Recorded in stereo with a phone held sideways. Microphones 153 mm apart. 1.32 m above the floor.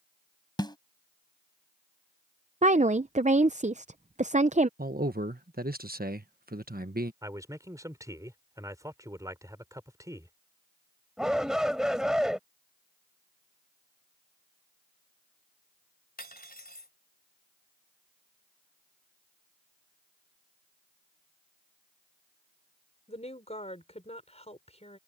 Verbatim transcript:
Finally, the rain ceased. The sun came all over, that is to say, for the time being. I was making some tea, and I thought you would like to have a cup of tea. The new guard could not help hearing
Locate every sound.
0.6 s a snare drum: 30° left (ahead or behind)
2.6 s a woman speaking: 50° right (ahead or behind)
4.8 s a man speaking: 75° right (ahead or behind)
7.2 s a man speaking: 20° right (ahead or behind)
11.2 s a shout: 5° right (ahead or behind)
16.2 s cutlery clinking: 75° left (ahead or behind)
23.1 s a woman speaking: 45° left (ahead or behind)